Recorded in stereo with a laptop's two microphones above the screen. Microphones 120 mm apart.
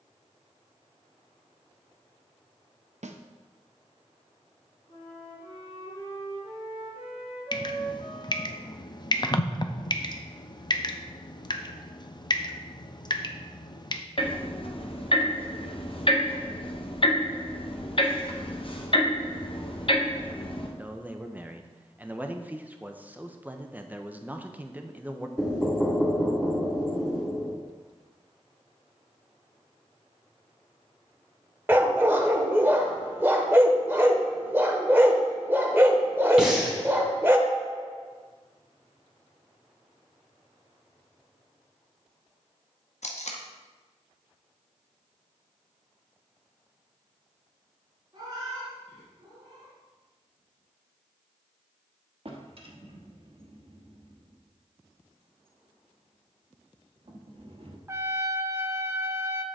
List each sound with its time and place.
3.0 s a snare drum: 80° right, 0.6 m
4.9 s a flute: 40° left (ahead or behind), 2.5 m
7.5 s dripping: 40° left (ahead or behind), 0.5 m
14.2 s ticking: 50° left (ahead or behind), 0.7 m
20.8 s a man speaking: 15° right (ahead or behind), 0.6 m
25.4 s knocking: 5° right (ahead or behind), 1.9 m
31.7 s a dog barking: 20° right (ahead or behind), 0.9 m
36.4 s breathing: 5° right (ahead or behind), 1.9 m
43.0 s tape being pulled: 70° left (ahead or behind), 0.7 m
48.1 s a cat meowing: 35° right (ahead or behind), 2 m
52.2 s a drawer: 50° right (ahead or behind), 1.0 m
57.9 s a trumpet: 25° right (ahead or behind), 0.5 m